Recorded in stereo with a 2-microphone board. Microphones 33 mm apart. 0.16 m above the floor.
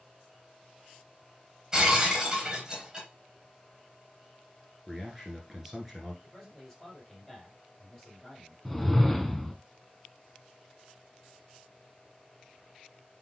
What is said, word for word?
Reaction of consumption of. Presently, his father came back, and Missus Diamond.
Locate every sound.
1.7 s breaking glass: 15° right (ahead or behind), 4 m
4.9 s a man speaking: 5° right (ahead or behind), 1.9 m
6.2 s a man speaking: 10° left (ahead or behind), 5.5 m
8.7 s a whoosh: 5° left (ahead or behind), 0.8 m